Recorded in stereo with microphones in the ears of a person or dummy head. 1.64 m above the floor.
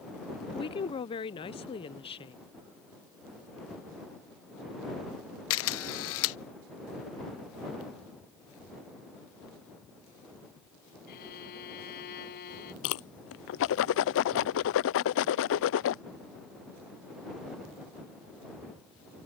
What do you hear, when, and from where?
0.5 s a woman speaking: 25° left (ahead or behind)
5.5 s a camera shutter: 75° left (ahead or behind)
11.1 s a violin: 50° left (ahead or behind)
12.8 s a whoosh: 65° left (ahead or behind)